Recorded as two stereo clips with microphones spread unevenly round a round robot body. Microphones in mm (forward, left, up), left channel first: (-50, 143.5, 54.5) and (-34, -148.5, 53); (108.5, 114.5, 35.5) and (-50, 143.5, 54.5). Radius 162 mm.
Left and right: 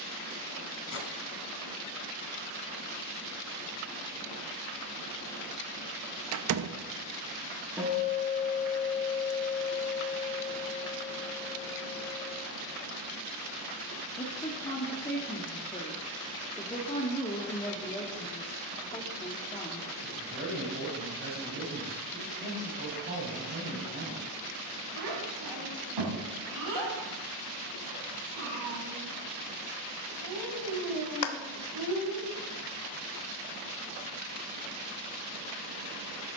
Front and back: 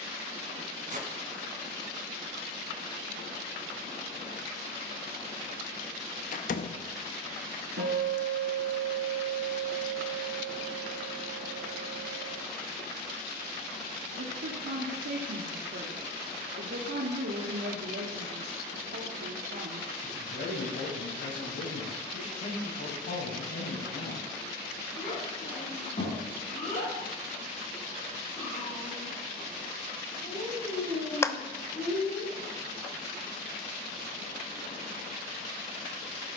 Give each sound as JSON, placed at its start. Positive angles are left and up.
{"t": 0.9, "sound": "a whoosh", "azimuth_deg": 140, "distance_m": 2.0}
{"t": 6.3, "sound": "a door slam", "azimuth_deg": -50, "distance_m": 0.6}
{"t": 7.8, "sound": "a guitar", "azimuth_deg": -170, "distance_m": 5.0}
{"t": 14.2, "sound": "a woman speaking", "azimuth_deg": 165, "distance_m": 1.7}
{"t": 20.0, "sound": "a man speaking", "azimuth_deg": -25, "distance_m": 5.0}
{"t": 25.0, "sound": "a child speaking", "azimuth_deg": -75, "distance_m": 6.0}
{"t": 31.2, "sound": "a clap", "azimuth_deg": 65, "distance_m": 1.1}